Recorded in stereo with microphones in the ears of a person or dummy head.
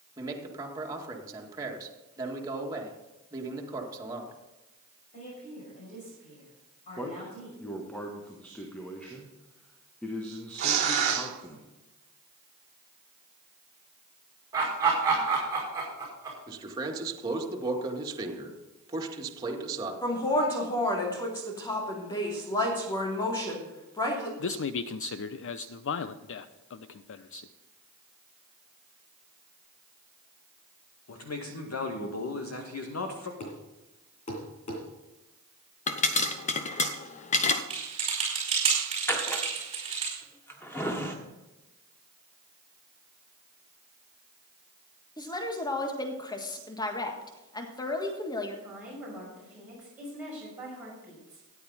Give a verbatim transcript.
We make the proper offerings and prayers. Then we go away, leaving the corpse alone. They appear and disappear. Are but your pardon for the stipulation, it is in sacred confidence. Mister Francis closed the book on his finger, pushed his plate aside. From horn to horn, and twixt the top and base, lights were in motion, brightly. This may be considered as the violent death of the Confederacy. What makes him valuable is that he is not from... His letters had always been crisp and direct, and thoroughly familiar. Time, remarked the Phoenix, is measured by heartbeats.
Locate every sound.
0.2 s a man speaking: 15° right (ahead or behind), 1.9 m
5.1 s a woman speaking: 40° left (ahead or behind), 6 m
7.0 s a man speaking: centre (ahead or behind), 1.2 m
10.6 s tearing paper: 40° right (ahead or behind), 2.5 m
14.5 s laughter: 25° right (ahead or behind), 5.5 m
16.5 s a man speaking: 20° right (ahead or behind), 1.9 m
20.0 s a woman speaking: 20° left (ahead or behind), 3 m
24.4 s a man speaking: 75° left (ahead or behind), 0.7 m
31.1 s a man speaking: 80° left, 2 m
33.4 s a thud: 35° left (ahead or behind), 2.5 m
35.9 s a pop: 40° left (ahead or behind), 0.8 m
37.7 s typing on a keyboard: 35° right (ahead or behind), 4.5 m
39.1 s a drawer: 15° left (ahead or behind), 1.6 m
45.2 s a woman speaking: 25° left (ahead or behind), 1.5 m
48.6 s a woman speaking: 10° right (ahead or behind), 6 m